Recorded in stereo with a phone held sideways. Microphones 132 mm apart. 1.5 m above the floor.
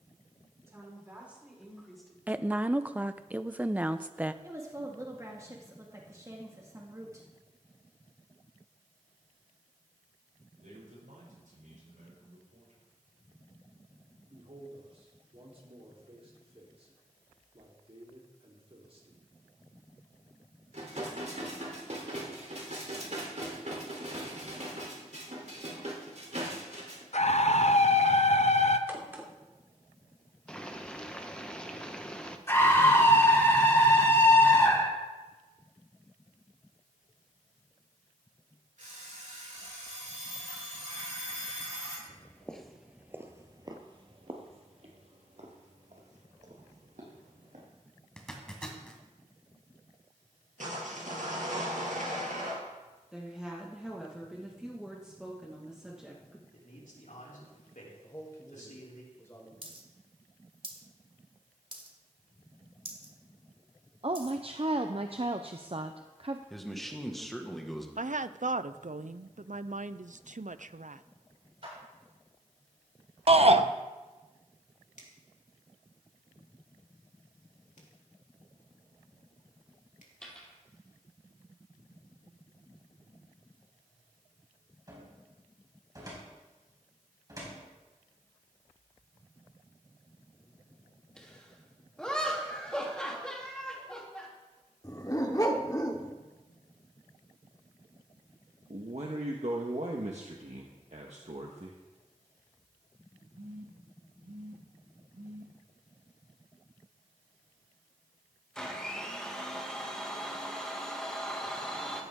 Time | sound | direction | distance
0.7 | a woman speaking | 20° right (ahead or behind) | 4.5 m
2.3 | a woman speaking | 10° right (ahead or behind) | 0.6 m
4.4 | a woman speaking | 25° right (ahead or behind) | 2.0 m
10.6 | a man speaking | 85° right | 8.5 m
14.3 | a man speaking | 50° right (ahead or behind) | 4 m
20.7 | dishes clattering | 60° right (ahead or behind) | 3.5 m
27.1 | a scream | 55° left (ahead or behind) | 0.6 m
28.9 | a crack | 15° right (ahead or behind) | 2.5 m
30.5 | boiling | 5° left (ahead or behind) | 1.0 m
32.5 | a scream | 20° left (ahead or behind) | 3.5 m
38.8 | an alarm clock | 70° right (ahead or behind) | 8 m
42.1 | footsteps | 20° left (ahead or behind) | 1.6 m
48.2 | a zipper | 5° left (ahead or behind) | 2.5 m
50.6 | sawing | 75° right (ahead or behind) | 4.5 m
53.1 | a woman speaking | 5° right (ahead or behind) | 1.8 m
56.5 | a man speaking | 85° left | 5.5 m
58.0 | a man speaking | 20° left (ahead or behind) | 4.5 m
59.6 | a dropped coin | 45° right (ahead or behind) | 2.5 m
64.0 | a woman speaking | 45° right (ahead or behind) | 0.7 m
66.5 | a man speaking | centre (ahead or behind) | 1.8 m
68.0 | a woman speaking | 75° right (ahead or behind) | 0.6 m
71.6 | a clap | 45° right (ahead or behind) | 7 m
73.3 | a shout | 50° right (ahead or behind) | 1.1 m
75.0 | a finger snap | 70° left (ahead or behind) | 3 m
80.2 | a dropped coin | 5° left (ahead or behind) | 4 m
84.9 | a cupboard door | 25° right (ahead or behind) | 4.5 m
91.2 | laughter | 5° left (ahead or behind) | 3 m
94.8 | a dog barking | 30° left (ahead or behind) | 1.5 m
98.7 | a man speaking | 60° right (ahead or behind) | 1.4 m
103.3 | a phone buzzing | 85° right | 2 m
108.5 | a blender | 5° left (ahead or behind) | 2 m